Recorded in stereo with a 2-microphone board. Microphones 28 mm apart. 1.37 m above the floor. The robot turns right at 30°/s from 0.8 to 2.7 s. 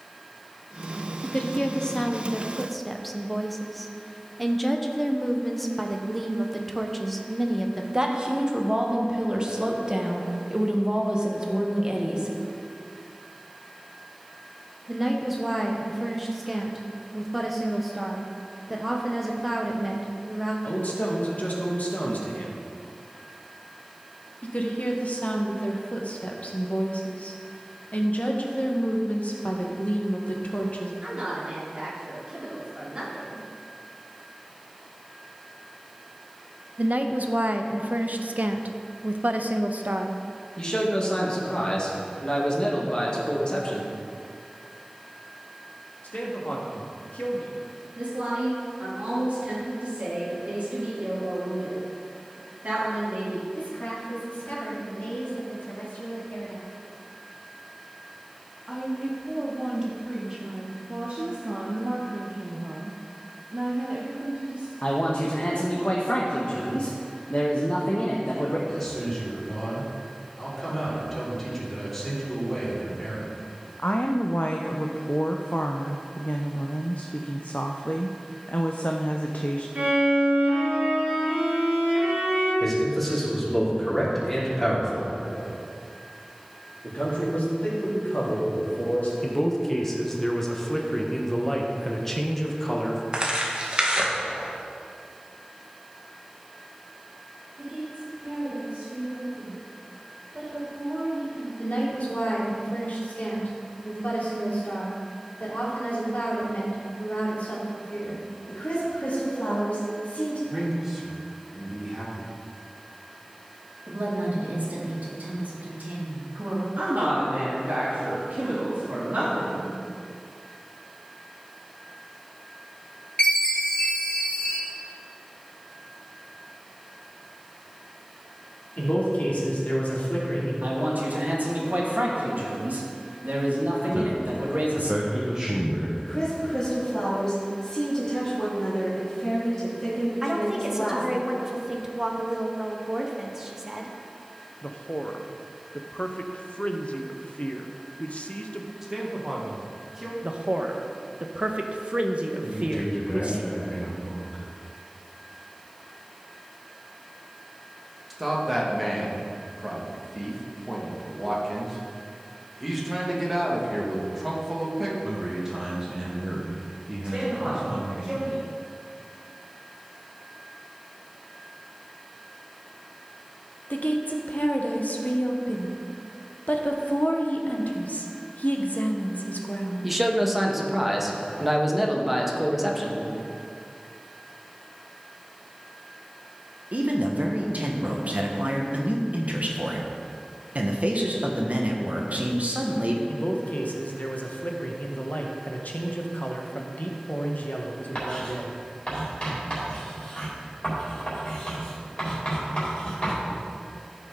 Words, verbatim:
He could hear the sound of their footsteps and voices, and judge their movements by the gleam of the torches many of them. That huge revolving pillar sloped down. It would involve us in its whirling eddies. The night was wide and furnished scant, with but a single star, that often as a cloud it met, throughout. Old stones are just old stones to him. He could hear the sound of their footsteps and voices, and judge their movements by the gleam of the torches. I'm not a manufacturer of chemicals for nothing. The night was wide and furnished scant, with but a single star. He showed no sign of surprise, and I was nettled by its full reception. Stand upon him. Kill me. Miss Lonnie, I'm almost tempted to say that things to be ill or wounded. That woman may be. This craft was discovered in the days of the terrestrial area. I am a poor one to preach, while she was gone, the marketing came home, and I had everything to... I want you to answer me quite frankly, Jones. There is nothing in it that would... As soon as you reply, I'll come out and tell the teacher that I've sent you away on an errand. I am the wife of a poor farmer, began the woman, speaking softly and with some hesitation. His emphasis was both correct and powerful. The country was thickly covered with forest. In both cases, there was a flickering in the light and a change of color. The night was wide and furnished scant, with but a single star, that often as a cloud it met, throughout itself for fear. The crisp, crisp flowers seemed to bring you soon and be happy. The blood mounted instantly to Thomas Plantain. I'm not a manufacturer of chemicals for nothing. In both cases, there was a flickering. I want you to answer me quite frankly, Jones. There is nothing in it that would raise a chamber. Crisp crystal flowers seem to touch one another and fairly to thicken. I don't think it's such a very wonderful thing to walk a little low board fence, she said. The horror, the perfect frenzy of fear, which seized to stamp upon me. The horror, the perfect frenzy of fear, which Stop that man, cried the thief, pointing to Watkins. He's trying to get out of here with a trunk full of pickles. Three times and hurt. He has Stand on, kill me. The gates of paradise reopen, but before he enters, he examines his ground. He showed no sign of surprise, and I was nettled by its cool reception. Even the very tent ropes had acquired a new interest for him, and the faces of the men at work seemed suddenly... In both cases, there was a flickering in the light and a change of color from deep orange yellow to dark red.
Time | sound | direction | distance
1.2 | a woman speaking | 130° left | 0.9 m
7.9 | a woman speaking | 35° right (ahead or behind) | 1.2 m
14.9 | a woman speaking | 10° right (ahead or behind) | 0.8 m
20.6 | a man speaking | 55° left (ahead or behind) | 1.8 m
24.4 | a woman speaking | 50° left (ahead or behind) | 1.3 m
31.0 | a woman speaking | 30° right (ahead or behind) | 3.5 m
36.8 | a woman speaking | 70° right (ahead or behind) | 0.7 m
40.6 | a man speaking | 40° left (ahead or behind) | 1.8 m
46.0 | a man speaking | 55° left (ahead or behind) | 1.7 m
48.0 | a woman speaking | 50° right (ahead or behind) | 3 m
53.5 | a woman speaking | 85° left | 2.5 m
58.7 | a woman speaking | 15° right (ahead or behind) | 2.0 m
60.9 | a woman speaking | 40° right (ahead or behind) | 0.9 m
64.8 | a man speaking | 55° left (ahead or behind) | 1.0 m
68.7 | a man speaking | 5° left (ahead or behind) | 4 m
73.8 | a woman speaking | 65° left (ahead or behind) | 0.6 m
79.8 | a violin | 60° right (ahead or behind) | 3.5 m
82.6 | a man speaking | centre (ahead or behind) | 3.5 m
86.8 | a man speaking | 65° left (ahead or behind) | 3.5 m
89.2 | a man speaking | 5° left (ahead or behind) | 1.1 m
93.1 | tearing paper | 30° right (ahead or behind) | 1.4 m
97.6 | a woman speaking | 65° right (ahead or behind) | 3 m
101.6 | a woman speaking | 80° left | 3.5 m
108.5 | a woman speaking | 85° left | 2.5 m
110.5 | a man speaking | 5° right (ahead or behind) | 3 m
113.9 | a woman speaking | 85° right | 2.5 m
116.8 | a woman speaking | 75° right (ahead or behind) | 3 m
123.2 | a chime | 35° left (ahead or behind) | 2.5 m
128.8 | a man speaking | 60° left (ahead or behind) | 3 m
130.6 | a man speaking | 85° right | 2 m
133.9 | a man speaking | 20° right (ahead or behind) | 0.9 m
136.0 | a woman speaking | 15° left (ahead or behind) | 2.5 m
140.2 | a woman speaking | 20° right (ahead or behind) | 1.4 m
144.6 | a man speaking | 40° left (ahead or behind) | 0.8 m
148.8 | a man speaking | 20° right (ahead or behind) | 1.5 m
150.2 | a man speaking | 50° right (ahead or behind) | 0.9 m
152.4 | a man speaking | 25° left (ahead or behind) | 3.5 m
158.1 | a man speaking | 5° left (ahead or behind) | 1.9 m
165.0 | a man speaking | 25° right (ahead or behind) | 1.3 m
167.0 | a man speaking | 30° right (ahead or behind) | 3.5 m
173.7 | a woman speaking | 70° left (ahead or behind) | 1.0 m
179.8 | a man speaking | centre (ahead or behind) | 1.2 m
186.7 | a man speaking | 65° right (ahead or behind) | 1.3 m
193.1 | a man speaking | 60° left (ahead or behind) | 1.3 m
197.9 | writing | 35° left (ahead or behind) | 4 m